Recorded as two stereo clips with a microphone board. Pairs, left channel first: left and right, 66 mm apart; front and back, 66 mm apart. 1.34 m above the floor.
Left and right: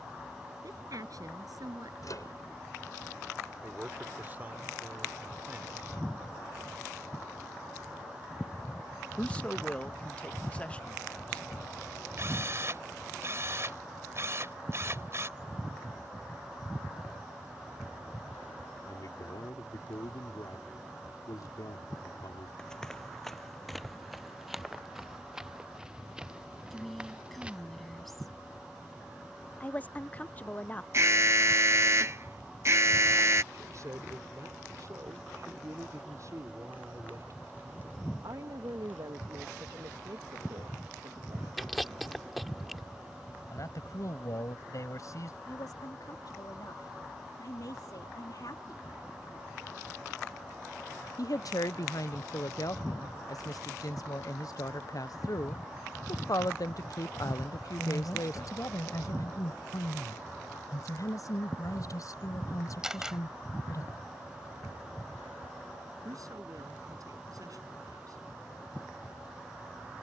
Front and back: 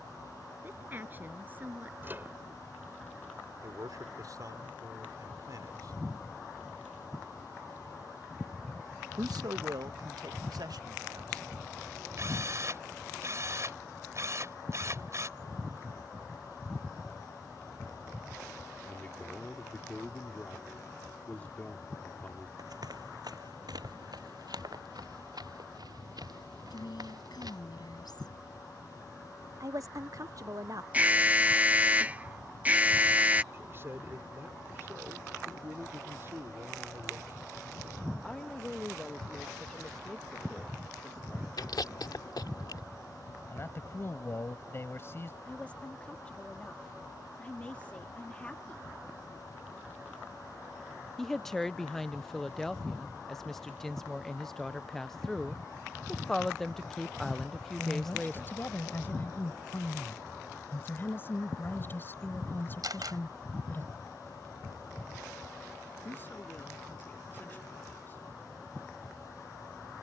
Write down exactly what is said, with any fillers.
This action somewhat To worship the sun, earth, and plants. Whoso will can take possession of those. And the god of the golden dragon was born in Pamukkale. Three kilometers. I was uncomfortable enough. They said if that were so, they really didn't see why I left. I never knew one could make such a mistake before, said the guard. Not the cruel wolf, they were seized. I was uncomfortable enough. I may say unhappy. He had tarried behind in Philadelphia as Mister Dinsmore and his daughter passed through, but followed them to Cape Island a few they days later. Together as our group climbed out, and Sir Hennessy roused his spirit when Sir Tristram did it. Whoso will can take possession of those.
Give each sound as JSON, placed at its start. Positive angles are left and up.
{"t": 0.6, "sound": "a woman speaking", "azimuth_deg": -120}
{"t": 2.0, "sound": "a microwave", "azimuth_deg": 120}
{"t": 3.6, "sound": "a man speaking", "azimuth_deg": -150}
{"t": 9.2, "sound": "a man speaking", "azimuth_deg": 160}
{"t": 12.2, "sound": "a drill", "azimuth_deg": -135}
{"t": 18.9, "sound": "a man speaking", "azimuth_deg": 65}
{"t": 22.6, "sound": "running footsteps", "azimuth_deg": 170}
{"t": 26.7, "sound": "a woman speaking", "azimuth_deg": 0}
{"t": 29.6, "sound": "a woman speaking", "azimuth_deg": 155}
{"t": 30.9, "sound": "an alarm", "azimuth_deg": -120}
{"t": 33.5, "sound": "a man speaking", "azimuth_deg": -125}
{"t": 38.2, "sound": "a woman speaking", "azimuth_deg": -80}
{"t": 41.6, "sound": "chewing", "azimuth_deg": 0}
{"t": 43.5, "sound": "a man speaking", "azimuth_deg": 50}
{"t": 45.5, "sound": "a woman speaking", "azimuth_deg": 70}
{"t": 51.2, "sound": "a woman speaking", "azimuth_deg": 85}
{"t": 57.8, "sound": "a woman speaking", "azimuth_deg": 55}
{"t": 62.8, "sound": "a camera shutter", "azimuth_deg": -170}
{"t": 66.0, "sound": "a man speaking", "azimuth_deg": -60}